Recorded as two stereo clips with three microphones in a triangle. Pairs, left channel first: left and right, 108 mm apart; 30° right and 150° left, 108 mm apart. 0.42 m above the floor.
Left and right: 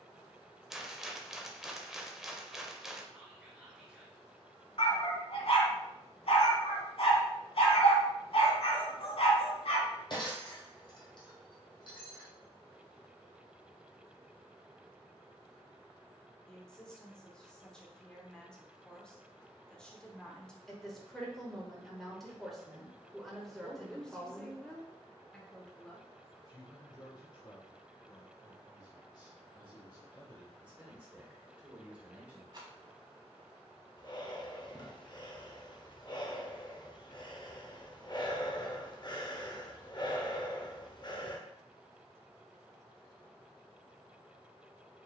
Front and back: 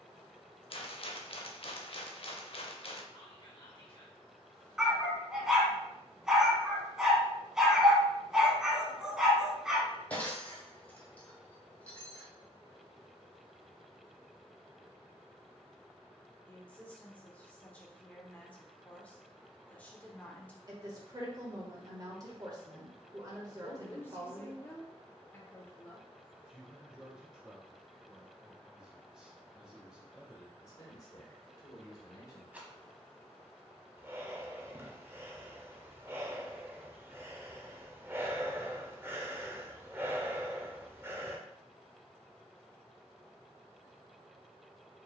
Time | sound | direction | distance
0.7 | a rattle | 5° right | 0.5 m
3.1 | whispering | 10° right | 1.3 m
4.8 | a dog barking | 65° left | 0.9 m
10.1 | breaking glass | 45° left | 2 m
16.5 | a woman speaking | 25° left | 0.8 m
20.7 | a woman speaking | straight behind | 1.3 m
23.5 | a woman speaking | 15° left | 0.8 m
26.4 | a man speaking | 70° left | 1.8 m
30.6 | a man speaking | 20° right | 1.0 m
32.5 | a rattle | 135° right | 0.9 m
34.0 | breathing | 95° left | 0.6 m